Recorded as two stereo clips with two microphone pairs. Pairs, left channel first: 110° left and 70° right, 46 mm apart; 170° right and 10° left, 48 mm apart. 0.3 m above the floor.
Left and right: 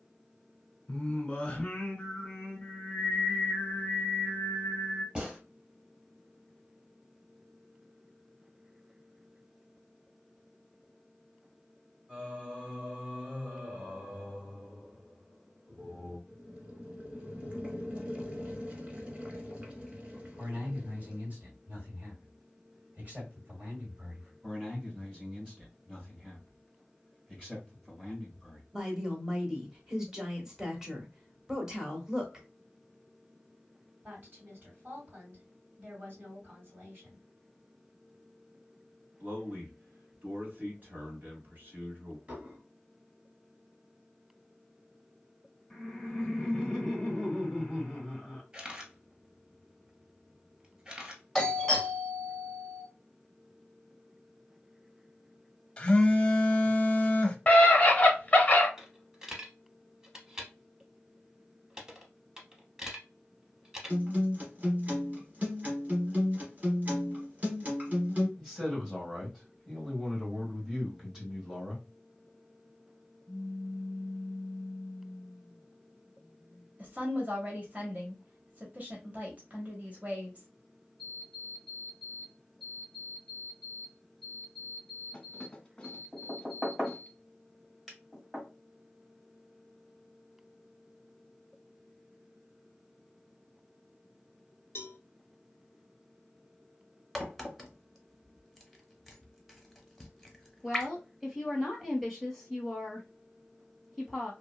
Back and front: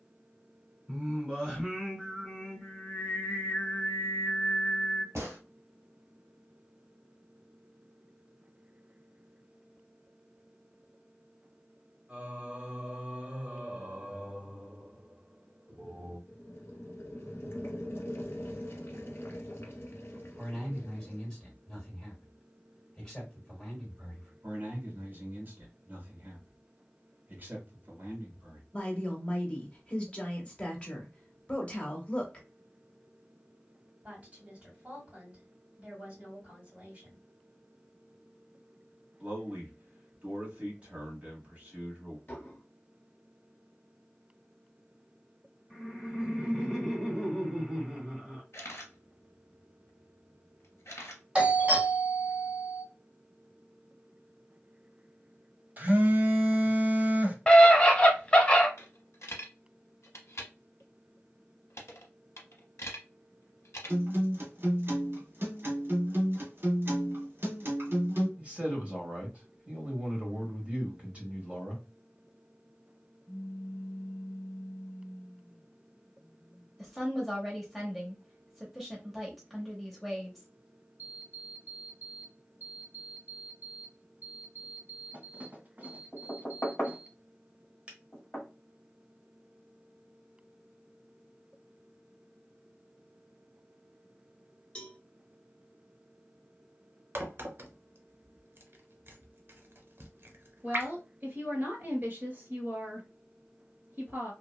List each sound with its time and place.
0.9 s singing: 80° left, 1.1 m
5.2 s a gunshot: 5° right, 1.8 m
12.1 s singing: 10° right, 0.9 m
16.3 s boiling: 135° right, 0.9 m
20.4 s a man speaking: 100° right, 1.7 m
24.4 s a man speaking: 10° right, 1.5 m
28.7 s a woman speaking: 140° right, 1.0 m
34.0 s a woman speaking: 45° right, 2.5 m
39.2 s a man speaking: 40° right, 1.5 m
42.3 s dishes clattering: 125° right, 1.3 m
45.7 s laughter: 45° left, 1.1 m
48.5 s a camera shutter: 145° right, 0.8 m
51.4 s a doorbell: 25° left, 1.5 m
55.8 s a phone buzzing: 50° left, 0.6 m
57.5 s a scream: 130° left, 1.0 m
58.8 s a dropped coin: 150° right, 0.8 m
63.9 s a guitar: 20° right, 1.1 m
68.4 s a man speaking: 5° right, 1.7 m
73.3 s a pop: 130° left, 1.4 m
76.8 s a woman speaking: 75° right, 1.0 m
81.0 s an alarm clock: 45° left, 0.9 m
86.1 s knocking: 125° right, 1.4 m
87.9 s a finger snap: 10° left, 1.1 m
94.8 s a cowbell: 125° left, 0.5 m
97.2 s a crack: 25° left, 0.7 m
100.6 s a woman speaking: 15° left, 1.9 m